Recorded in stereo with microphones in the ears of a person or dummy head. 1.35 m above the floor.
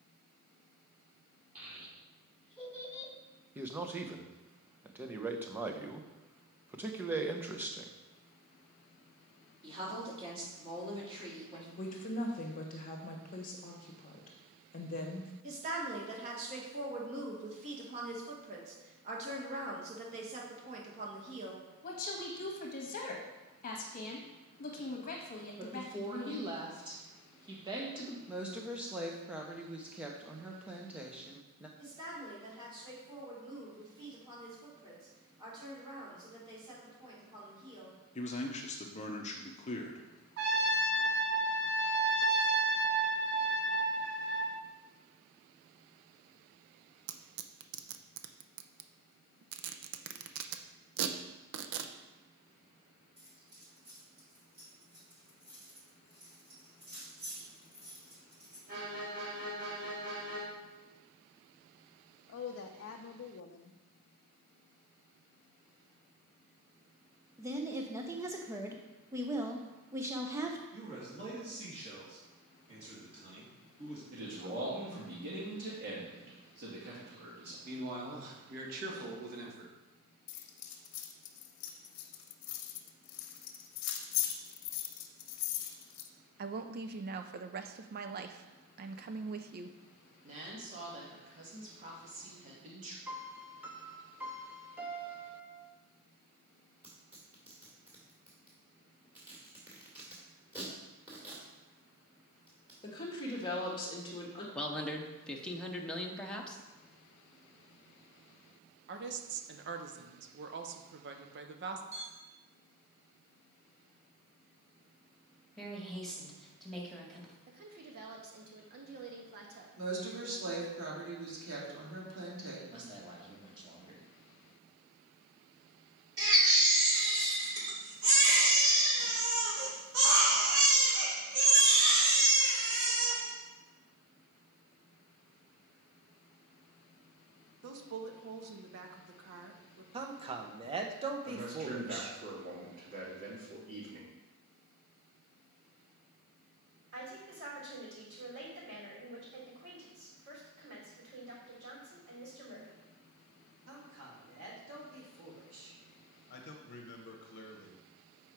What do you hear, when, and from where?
1.6 s a child speaking: 5° right (ahead or behind), 3 m; by 3.1 s 25° left (ahead or behind), 1.2 m
3.5 s a man speaking: 5° right (ahead or behind), 0.6 m
9.6 s a woman speaking: 35° right (ahead or behind), 3 m
11.8 s a woman speaking: 45° left (ahead or behind), 1.2 m
15.4 s a woman speaking: 40° right (ahead or behind), 1.8 m
21.8 s a woman speaking: 45° left (ahead or behind), 1.4 m
25.6 s a woman speaking: 20° right (ahead or behind), 1.4 m
28.3 s a woman speaking: 5° right (ahead or behind), 0.9 m
31.8 s a woman speaking: 30° right (ahead or behind), 4 m
38.1 s a man speaking: 35° left (ahead or behind), 0.8 m
40.4 s a trumpet: 60° right (ahead or behind), 1.3 m
47.1 s tearing paper: 70° right (ahead or behind), 0.6 m
53.2 s keys jangling: 50° right (ahead or behind), 3 m
58.7 s a violin: 40° right (ahead or behind), 2.5 m
62.3 s a woman speaking: 60° left (ahead or behind), 0.5 m
67.4 s a woman speaking: 10° right (ahead or behind), 0.9 m
70.7 s a man speaking: 35° right (ahead or behind), 2 m
74.1 s a man speaking: 45° right (ahead or behind), 2.5 m
77.7 s a man speaking: 50° right (ahead or behind), 1.9 m
80.3 s keys jangling: 65° left (ahead or behind), 0.9 m
86.4 s a woman speaking: 45° right (ahead or behind), 0.6 m
90.2 s a woman speaking: 35° right (ahead or behind), 1.9 m
93.1 s a piano: 5° right (ahead or behind), 0.7 m
96.8 s tearing paper: 15° right (ahead or behind), 2 m
102.8 s a woman speaking: 25° left (ahead or behind), 1.3 m
104.5 s a man speaking: 5° left (ahead or behind), 0.7 m
108.9 s a woman speaking: 50° right (ahead or behind), 0.8 m
111.9 s a clink: 35° right (ahead or behind), 3.5 m
115.6 s a woman speaking: centre (ahead or behind), 1.9 m
117.5 s a woman speaking: 45° right (ahead or behind), 1.3 m
119.8 s a woman speaking: 70° right (ahead or behind), 2 m
122.7 s a man speaking: 30° right (ahead or behind), 2 m
126.2 s a baby crying: 60° right (ahead or behind), 2.5 m
137.6 s a woman speaking: 70° right (ahead or behind), 1.0 m
139.9 s a man speaking: 25° right (ahead or behind), 0.7 m
141.2 s a man speaking: 45° right (ahead or behind), 2.5 m
146.9 s a woman speaking: 55° right (ahead or behind), 3.5 m
153.7 s a man speaking: 80° right, 2.5 m
156.3 s a man speaking: 50° left (ahead or behind), 1.1 m